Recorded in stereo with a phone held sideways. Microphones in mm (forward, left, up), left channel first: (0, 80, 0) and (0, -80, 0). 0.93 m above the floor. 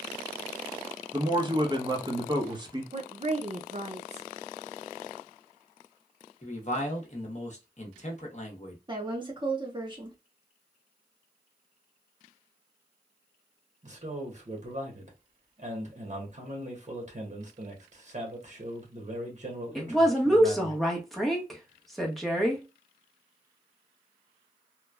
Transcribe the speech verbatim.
The Moors who had been left in the boat were speaking. What radiant rites! He reviled in the most intemperate language thy whimsical diversion. The stoves were provided, and an uncommonly full attendance the next Sabbath showed the very general... It was a moose, all right, Frank, said Jerry.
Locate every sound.
1.1 s a man speaking: 25° right (ahead or behind), 0.9 m
2.9 s a woman speaking: 45° right (ahead or behind), 0.5 m
6.4 s a man speaking: 45° left (ahead or behind), 0.8 m
8.9 s a woman speaking: 30° right (ahead or behind), 1.2 m
13.8 s a man speaking: 50° right (ahead or behind), 1.1 m
19.8 s a woman speaking: centre (ahead or behind), 0.9 m